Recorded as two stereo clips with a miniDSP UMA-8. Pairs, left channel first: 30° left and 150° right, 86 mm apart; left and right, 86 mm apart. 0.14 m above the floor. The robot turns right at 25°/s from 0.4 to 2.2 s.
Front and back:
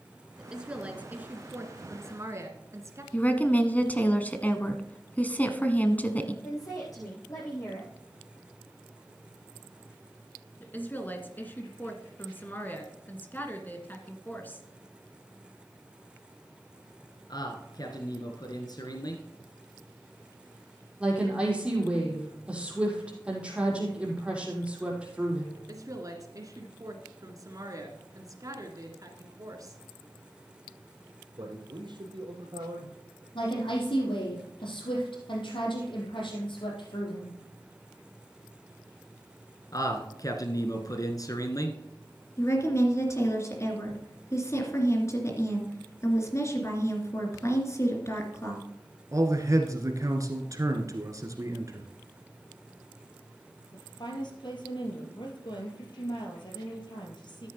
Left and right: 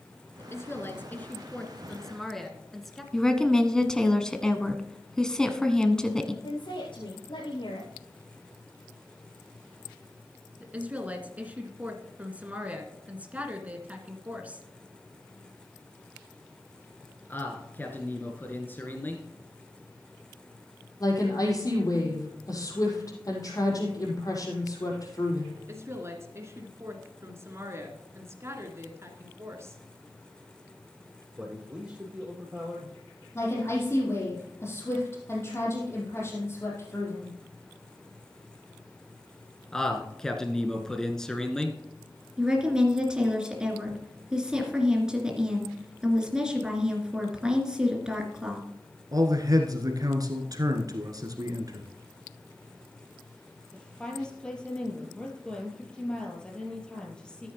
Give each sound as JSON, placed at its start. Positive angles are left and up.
{"t": 0.4, "sound": "a woman speaking", "azimuth_deg": 130, "distance_m": 1.8}
{"t": 3.1, "sound": "a woman speaking", "azimuth_deg": 25, "distance_m": 1.0}
{"t": 6.4, "sound": "a woman speaking", "azimuth_deg": 80, "distance_m": 5.0}
{"t": 10.6, "sound": "a woman speaking", "azimuth_deg": -25, "distance_m": 1.8}
{"t": 17.3, "sound": "a man speaking", "azimuth_deg": 30, "distance_m": 1.7}
{"t": 21.0, "sound": "a woman speaking", "azimuth_deg": 135, "distance_m": 4.5}
{"t": 25.6, "sound": "a woman speaking", "azimuth_deg": -135, "distance_m": 2.5}
{"t": 31.4, "sound": "a man speaking", "azimuth_deg": -165, "distance_m": 4.5}
{"t": 33.4, "sound": "a woman speaking", "azimuth_deg": 30, "distance_m": 4.5}
{"t": 39.7, "sound": "a man speaking", "azimuth_deg": 10, "distance_m": 1.7}
{"t": 42.4, "sound": "a woman speaking", "azimuth_deg": -15, "distance_m": 2.5}
{"t": 49.1, "sound": "a man speaking", "azimuth_deg": -115, "distance_m": 1.6}
{"t": 53.7, "sound": "a woman speaking", "azimuth_deg": 10, "distance_m": 3.0}